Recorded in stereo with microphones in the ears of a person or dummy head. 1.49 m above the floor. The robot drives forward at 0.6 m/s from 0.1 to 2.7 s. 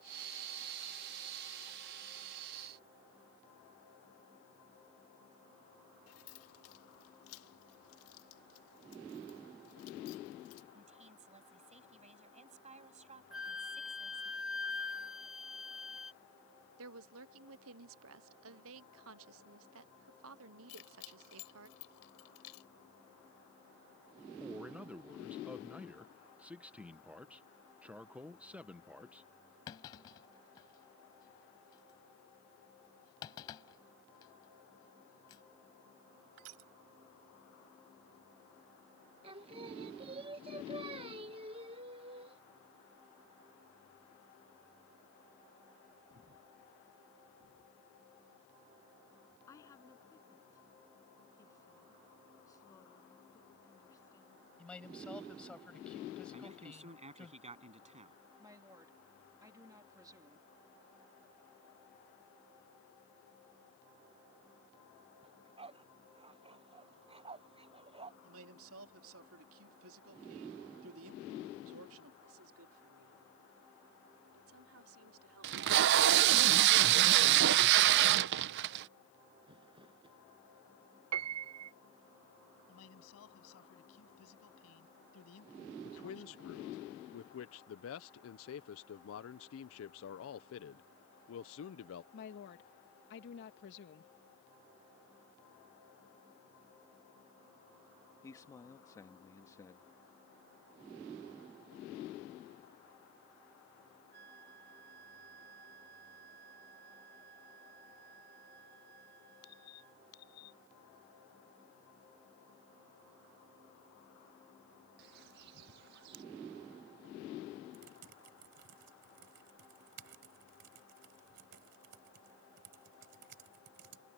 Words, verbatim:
There was lurking within his breast a vague consciousness that her father needed such a safeguard. Or, in other words, of niter, sixteen parts, charcoal, seven parts, might himself have suffered acute physical pain soon after he got into town. My lord, I do not presume. He might himself have suffered acute physical pain through the improper absorption of this is good for me. It somehow seems to help. He might himself have suffered acute physical pain through the improper twin screws, with which the best and safest of modern steamships are all fitted, will soon develop. My lord, I do not presume. He smiled sadly and said,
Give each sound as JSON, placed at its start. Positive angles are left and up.
{"t": 6.1, "sound": "keys jangling", "side_deg": 80}
{"t": 10.7, "sound": "a woman speaking", "side_deg": -35}
{"t": 13.3, "sound": "a flute", "side_deg": -5}
{"t": 16.8, "sound": "a woman speaking", "side_deg": -75}
{"t": 20.7, "sound": "keys jangling", "side_deg": 80}
{"t": 24.4, "sound": "a man speaking", "side_deg": -5}
{"t": 29.7, "sound": "a clunk", "side_deg": 20}
{"t": 36.4, "sound": "crushing", "side_deg": -90}
{"t": 39.2, "sound": "singing", "side_deg": -30}
{"t": 46.1, "sound": "breathing", "side_deg": -35}
{"t": 49.5, "sound": "a woman speaking", "side_deg": 20}
{"t": 54.6, "sound": "a man speaking", "side_deg": 5}
{"t": 56.3, "sound": "a man speaking", "side_deg": -35}
{"t": 58.4, "sound": "a woman speaking", "side_deg": -20}
{"t": 65.2, "sound": "a dog barking", "side_deg": -25}
{"t": 68.2, "sound": "a man speaking", "side_deg": -75}
{"t": 72.2, "sound": "a woman speaking", "side_deg": -80}
{"t": 75.4, "sound": "tape being pulled", "side_deg": -60}
{"t": 79.5, "sound": "crumpling", "side_deg": -25}
{"t": 81.1, "sound": "a piano", "side_deg": -75}
{"t": 82.7, "sound": "a man speaking", "side_deg": 85}
{"t": 85.8, "sound": "a man speaking", "side_deg": 70}
{"t": 92.1, "sound": "a woman speaking", "side_deg": 65}
{"t": 98.2, "sound": "a man speaking", "side_deg": 20}
{"t": 104.1, "sound": "a flute", "side_deg": -60}
{"t": 109.4, "sound": "a squeak", "side_deg": 80}
{"t": 115.0, "sound": "a bird", "side_deg": -45}
{"t": 117.7, "sound": "typing on a keyboard", "side_deg": -55}